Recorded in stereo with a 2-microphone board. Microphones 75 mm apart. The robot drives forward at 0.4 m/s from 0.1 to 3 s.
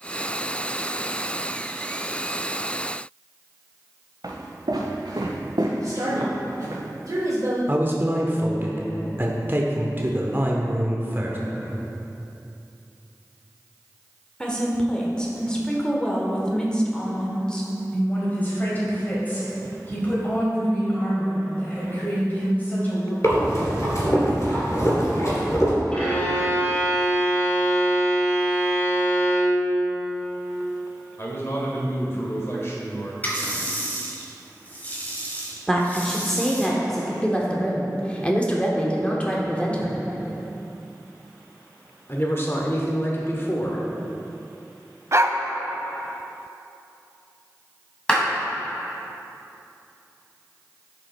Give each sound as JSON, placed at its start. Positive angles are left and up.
{"t": 4.2, "sound": "footsteps", "side_deg": -65, "distance_m": 2.0}
{"t": 5.8, "sound": "a woman speaking", "side_deg": -50, "distance_m": 1.6}
{"t": 7.7, "sound": "a man speaking", "side_deg": -30, "distance_m": 0.8}
{"t": 14.4, "sound": "a woman speaking", "side_deg": 10, "distance_m": 1.3}
{"t": 17.9, "sound": "a woman speaking", "side_deg": 25, "distance_m": 2.5}
{"t": 23.2, "sound": "breathing", "side_deg": 45, "distance_m": 2.5}
{"t": 25.9, "sound": "a violin", "side_deg": 15, "distance_m": 2.0}
{"t": 31.2, "sound": "a man speaking", "side_deg": 40, "distance_m": 1.7}
{"t": 33.2, "sound": "a running tap", "side_deg": 25, "distance_m": 1.5}
{"t": 35.7, "sound": "a woman speaking", "side_deg": 5, "distance_m": 0.8}
{"t": 37.2, "sound": "a woman speaking", "side_deg": 15, "distance_m": 1.0}
{"t": 42.1, "sound": "a man speaking", "side_deg": 35, "distance_m": 0.9}
{"t": 45.1, "sound": "a dog barking", "side_deg": -45, "distance_m": 0.7}
{"t": 48.1, "sound": "a clap", "side_deg": 15, "distance_m": 3.0}